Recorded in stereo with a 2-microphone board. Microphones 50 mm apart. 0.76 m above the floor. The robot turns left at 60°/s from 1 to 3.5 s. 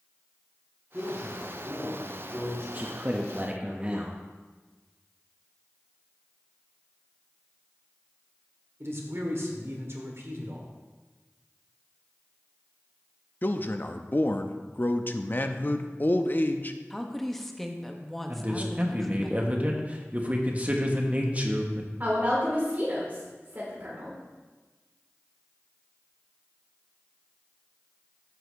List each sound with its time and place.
0.9 s a man speaking: 15° right, 5 m; by 2.6 s 115° right, 5 m
2.7 s a man speaking: 85° right, 0.8 m; by 4.2 s 130° right, 0.8 m
8.8 s a man speaking: 60° right (ahead or behind), 2.0 m
13.4 s a man speaking: 40° left (ahead or behind), 0.6 m
16.9 s a woman speaking: 5° left (ahead or behind), 0.9 m
18.3 s a man speaking: 30° right (ahead or behind), 1.2 m
22.0 s a woman speaking: 40° right (ahead or behind), 2.5 m